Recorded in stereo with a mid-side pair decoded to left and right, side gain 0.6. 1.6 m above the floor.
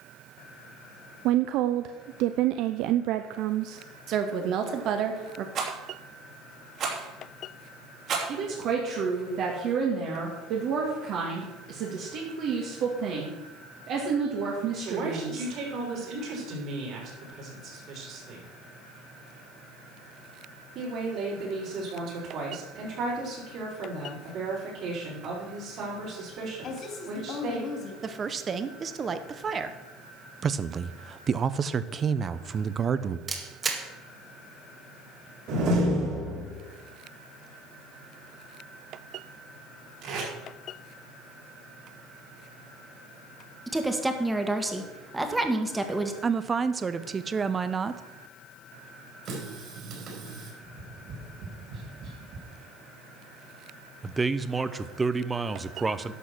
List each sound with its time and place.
1.2 s a woman speaking: 70° right, 0.5 m
4.1 s a woman speaking: 60° right, 2 m
5.5 s a rattle: 50° right, 3.5 m
8.3 s a woman speaking: 60° right, 2.5 m
14.8 s a woman speaking: 60° right, 5.5 m
20.8 s a woman speaking: 60° right, 5 m
26.6 s a woman speaking: 55° left, 3 m
28.0 s a woman speaking: 30° right, 1.1 m
30.4 s a man speaking: 35° right, 0.7 m
33.3 s a camera shutter: 30° right, 1.8 m
35.5 s a door slam: 60° right, 5 m
40.0 s tape being pulled: 60° right, 5.5 m
43.7 s a woman speaking: 10° right, 1.7 m
46.2 s a woman speaking: 25° right, 0.6 m
49.2 s a running tap: 50° right, 4.5 m
50.6 s tapping: 55° right, 3 m
54.0 s a man speaking: 15° right, 0.8 m